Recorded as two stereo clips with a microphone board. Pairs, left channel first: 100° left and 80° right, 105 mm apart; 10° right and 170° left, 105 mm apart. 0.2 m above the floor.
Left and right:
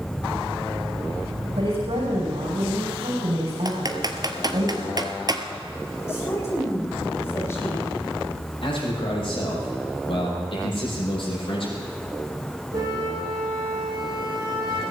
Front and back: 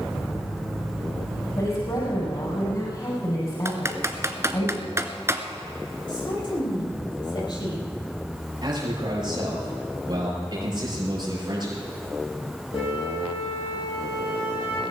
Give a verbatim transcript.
But his brother-in-law was behind his efforts, and certainly, said she. As for the crowd itself, well, it consisted mostly of French people.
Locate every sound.
1.6 s a woman speaking: 65° right, 7 m
3.6 s typing on a keyboard: 125° right, 1.1 m
6.1 s a woman speaking: 35° left, 7 m
8.6 s a man speaking: 130° left, 6.5 m
12.7 s a flute: 35° right, 5 m